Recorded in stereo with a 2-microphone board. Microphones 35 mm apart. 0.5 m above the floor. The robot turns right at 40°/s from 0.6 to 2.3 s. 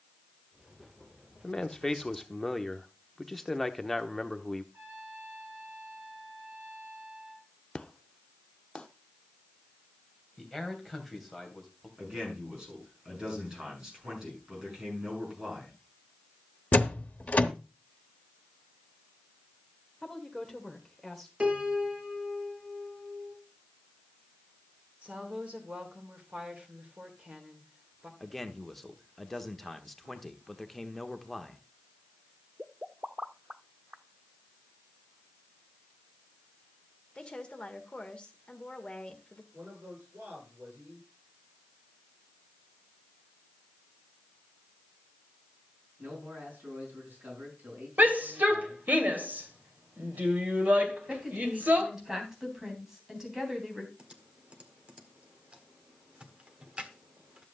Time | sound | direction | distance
1.4 | a man speaking | 130° left | 0.9 m
4.7 | a trumpet | 70° right (ahead or behind) | 8.5 m
7.8 | an explosion | 35° left (ahead or behind) | 0.5 m
10.4 | a man speaking | centre (ahead or behind) | 3 m
12.0 | a man speaking | 25° right (ahead or behind) | 6.5 m
16.7 | a door slam | 50° left (ahead or behind) | 1.0 m
20.0 | a woman speaking | 10° left (ahead or behind) | 1.9 m
21.4 | a piano | 30° right (ahead or behind) | 1.4 m
25.0 | a woman speaking | 45° right (ahead or behind) | 2 m
28.2 | a man speaking | 5° left (ahead or behind) | 1.0 m
32.6 | a pop | 45° right (ahead or behind) | 0.5 m
37.1 | a woman speaking | 30° left (ahead or behind) | 1.5 m
39.5 | a man speaking | 70° right (ahead or behind) | 8 m
46.0 | a man speaking | 65° right (ahead or behind) | 6 m
48.0 | a shout | 65° right (ahead or behind) | 2.5 m
51.1 | a woman speaking | 15° right (ahead or behind) | 3.5 m
54.0 | typing on a keyboard | 35° right (ahead or behind) | 1.3 m